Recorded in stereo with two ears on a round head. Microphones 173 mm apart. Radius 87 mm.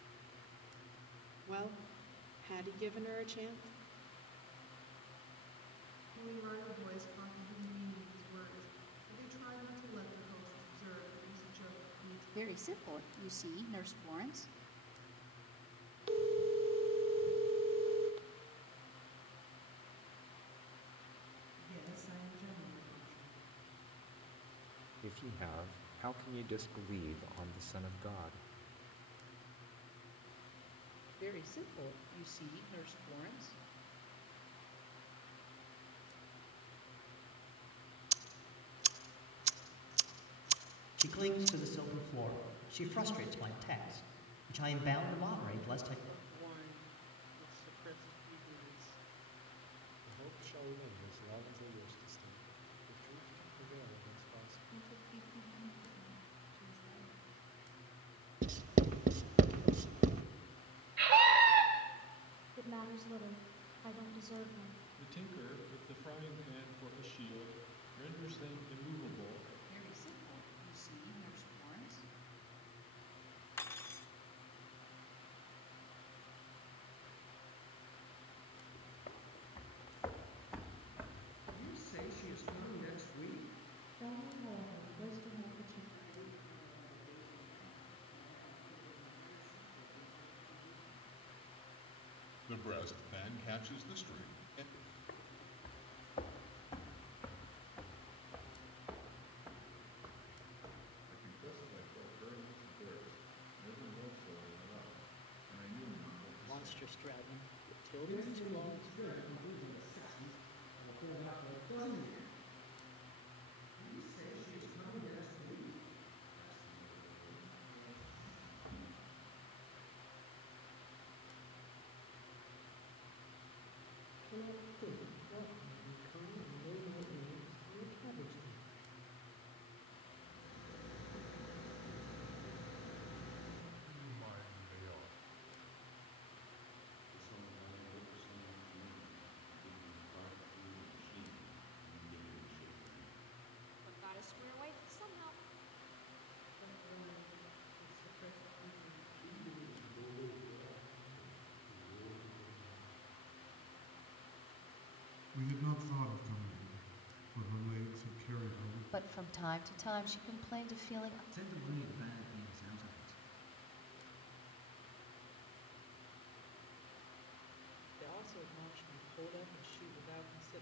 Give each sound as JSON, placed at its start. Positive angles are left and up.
{"t": 1.5, "sound": "a woman speaking", "side_deg": -40, "distance_m": 1.1}
{"t": 6.2, "sound": "a woman speaking", "side_deg": -75, "distance_m": 5.5}
{"t": 12.3, "sound": "a woman speaking", "side_deg": -20, "distance_m": 1.0}
{"t": 16.1, "sound": "a phone ringing", "side_deg": -30, "distance_m": 0.6}
{"t": 21.6, "sound": "a woman speaking", "side_deg": -40, "distance_m": 5.0}
{"t": 25.0, "sound": "a man speaking", "side_deg": -30, "distance_m": 1.0}
{"t": 31.2, "sound": "a woman speaking", "side_deg": 45, "distance_m": 1.0}
{"t": 38.1, "sound": "ticking", "side_deg": -35, "distance_m": 0.6}
{"t": 41.0, "sound": "a man speaking", "side_deg": 45, "distance_m": 2.5}
{"t": 46.1, "sound": "a woman speaking", "side_deg": -60, "distance_m": 1.4}
{"t": 50.0, "sound": "a man speaking", "side_deg": -55, "distance_m": 1.7}
{"t": 54.7, "sound": "a woman speaking", "side_deg": 0, "distance_m": 5.0}
{"t": 58.4, "sound": "writing", "side_deg": -40, "distance_m": 0.5}
{"t": 61.0, "sound": "a scream", "side_deg": -55, "distance_m": 3.0}
{"t": 62.6, "sound": "a woman speaking", "side_deg": -25, "distance_m": 2.5}
{"t": 65.0, "sound": "a man speaking", "side_deg": 0, "distance_m": 2.5}
{"t": 69.7, "sound": "a woman speaking", "side_deg": 20, "distance_m": 4.0}
{"t": 73.6, "sound": "cutlery clinking", "side_deg": 10, "distance_m": 0.6}
{"t": 78.8, "sound": "footsteps", "side_deg": 40, "distance_m": 2.5}
{"t": 81.5, "sound": "a man speaking", "side_deg": 70, "distance_m": 9.0}
{"t": 84.0, "sound": "a woman speaking", "side_deg": -15, "distance_m": 8.5}
{"t": 85.9, "sound": "a man speaking", "side_deg": 35, "distance_m": 7.0}
{"t": 92.5, "sound": "a man speaking", "side_deg": 30, "distance_m": 2.0}
{"t": 94.7, "sound": "footsteps", "side_deg": 55, "distance_m": 1.8}
{"t": 101.1, "sound": "a man speaking", "side_deg": -15, "distance_m": 7.0}
{"t": 106.4, "sound": "a man speaking", "side_deg": 40, "distance_m": 1.1}
{"t": 108.0, "sound": "a man speaking", "side_deg": 70, "distance_m": 7.0}
{"t": 113.8, "sound": "a man speaking", "side_deg": 55, "distance_m": 8.0}
{"t": 118.0, "sound": "a drawer", "side_deg": -90, "distance_m": 8.0}
{"t": 124.2, "sound": "a woman speaking", "side_deg": 35, "distance_m": 2.5}
{"t": 130.2, "sound": "a rattle", "side_deg": 65, "distance_m": 9.5}
{"t": 133.7, "sound": "a man speaking", "side_deg": -65, "distance_m": 2.5}
{"t": 137.1, "sound": "a man speaking", "side_deg": 30, "distance_m": 9.5}
{"t": 143.8, "sound": "a woman speaking", "side_deg": -35, "distance_m": 1.6}
{"t": 146.6, "sound": "a woman speaking", "side_deg": 50, "distance_m": 6.5}
{"t": 149.1, "sound": "a man speaking", "side_deg": 40, "distance_m": 7.0}
{"t": 155.3, "sound": "a man speaking", "side_deg": -65, "distance_m": 3.5}
{"t": 158.9, "sound": "a woman speaking", "side_deg": 15, "distance_m": 0.9}
{"t": 161.3, "sound": "a man speaking", "side_deg": -75, "distance_m": 6.0}
{"t": 168.0, "sound": "a woman speaking", "side_deg": 35, "distance_m": 1.5}